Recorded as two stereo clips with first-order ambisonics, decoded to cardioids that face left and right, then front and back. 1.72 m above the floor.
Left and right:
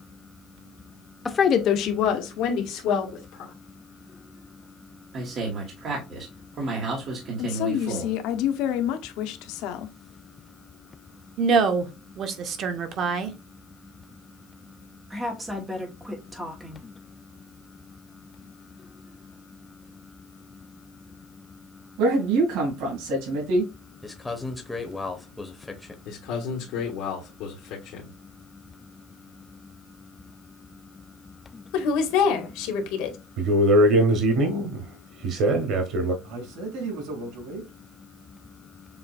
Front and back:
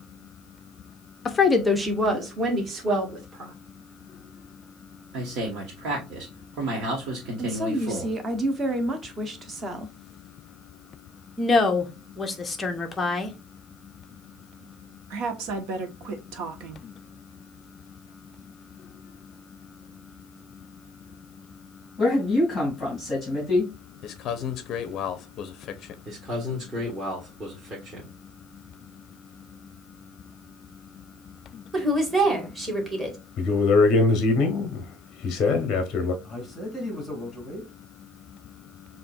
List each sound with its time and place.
1.2 s a woman speaking: 25° left, 0.6 m; by 3.5 s 125° left, 1.9 m
5.1 s a man speaking: 145° right, 1.4 m
7.4 s a woman speaking: 115° left, 0.8 m
11.4 s a woman speaking: 70° right, 0.7 m
15.1 s a woman speaking: 170° right, 1.2 m
22.0 s a woman speaking: 75° right, 2.5 m
24.0 s a man speaking: 5° left, 0.6 m
26.1 s a man speaking: 120° left, 1.4 m
31.7 s a woman speaking: 105° left, 1.5 m
33.4 s a man speaking: 60° right, 1.0 m
36.2 s a man speaking: 80° right, 2.5 m